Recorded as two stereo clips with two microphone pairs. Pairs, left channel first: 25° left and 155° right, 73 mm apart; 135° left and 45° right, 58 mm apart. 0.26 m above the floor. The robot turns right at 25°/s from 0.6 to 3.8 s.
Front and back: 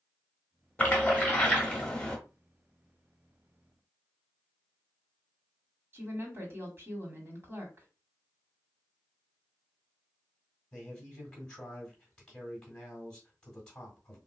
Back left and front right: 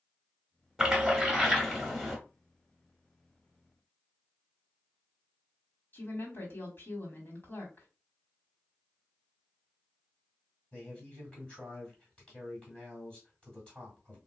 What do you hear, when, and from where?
0.8 s a splash: 10° left, 1.1 m; by 2.2 s 45° left, 1.1 m
5.9 s a woman speaking: 160° left, 1.4 m
10.7 s a man speaking: 95° left, 1.6 m